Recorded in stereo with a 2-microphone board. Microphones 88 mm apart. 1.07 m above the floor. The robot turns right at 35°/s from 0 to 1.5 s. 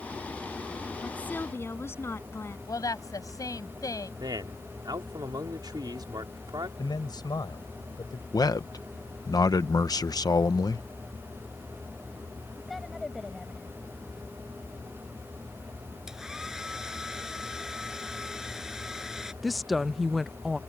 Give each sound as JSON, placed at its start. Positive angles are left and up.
{"t": 1.0, "sound": "a woman speaking", "side_deg": 10}
{"t": 2.7, "sound": "a woman speaking", "side_deg": 40}
{"t": 4.2, "sound": "a man speaking", "side_deg": -50}
{"t": 6.8, "sound": "a man speaking", "side_deg": 50}
{"t": 8.3, "sound": "a man speaking", "side_deg": 45}
{"t": 12.6, "sound": "a woman speaking", "side_deg": 0}
{"t": 16.1, "sound": "a hair dryer", "side_deg": -5}
{"t": 19.4, "sound": "a woman speaking", "side_deg": 0}